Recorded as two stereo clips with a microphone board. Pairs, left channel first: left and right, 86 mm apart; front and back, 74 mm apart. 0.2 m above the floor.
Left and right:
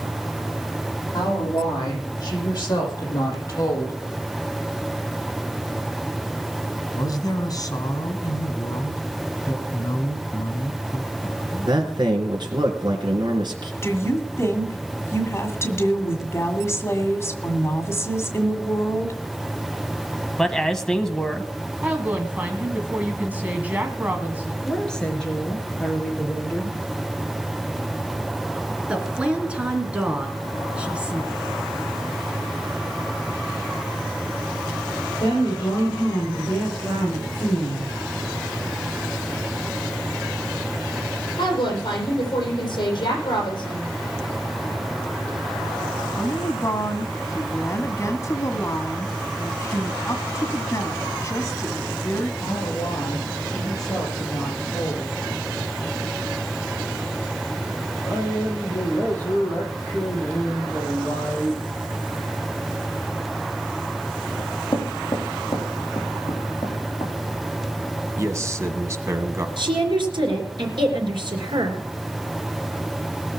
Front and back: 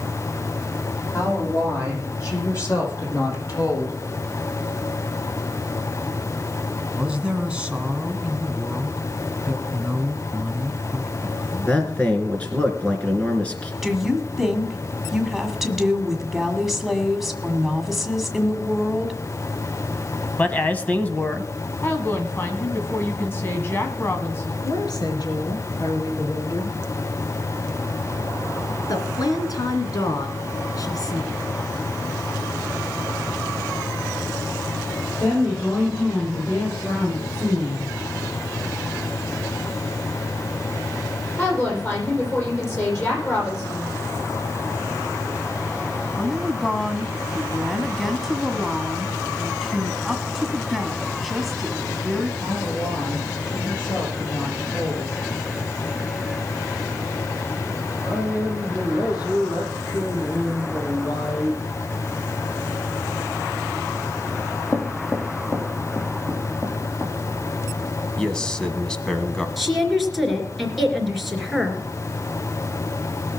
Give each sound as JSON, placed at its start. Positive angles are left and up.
{"t": 1.1, "sound": "a woman speaking", "azimuth_deg": 50, "distance_m": 8.5}
{"t": 6.9, "sound": "a woman speaking", "azimuth_deg": 105, "distance_m": 2.0}
{"t": 11.7, "sound": "a man speaking", "azimuth_deg": -70, "distance_m": 2.5}
{"t": 13.8, "sound": "a woman speaking", "azimuth_deg": 95, "distance_m": 1.8}
{"t": 20.4, "sound": "a man speaking", "azimuth_deg": 15, "distance_m": 1.1}
{"t": 21.8, "sound": "a woman speaking", "azimuth_deg": -30, "distance_m": 1.4}
{"t": 24.6, "sound": "a woman speaking", "azimuth_deg": 10, "distance_m": 3.5}
{"t": 28.9, "sound": "a woman speaking", "azimuth_deg": -15, "distance_m": 2.5}
{"t": 35.2, "sound": "a woman speaking", "azimuth_deg": 60, "distance_m": 9.5}
{"t": 41.4, "sound": "a woman speaking", "azimuth_deg": 55, "distance_m": 7.5}
{"t": 46.2, "sound": "a woman speaking", "azimuth_deg": 90, "distance_m": 1.3}
{"t": 52.4, "sound": "a woman speaking", "azimuth_deg": 40, "distance_m": 5.5}
{"t": 58.0, "sound": "a man speaking", "azimuth_deg": 25, "distance_m": 7.0}
{"t": 64.4, "sound": "knocking", "azimuth_deg": 50, "distance_m": 5.0}
{"t": 68.2, "sound": "a man speaking", "azimuth_deg": -75, "distance_m": 1.3}
{"t": 69.6, "sound": "a woman speaking", "azimuth_deg": -90, "distance_m": 3.0}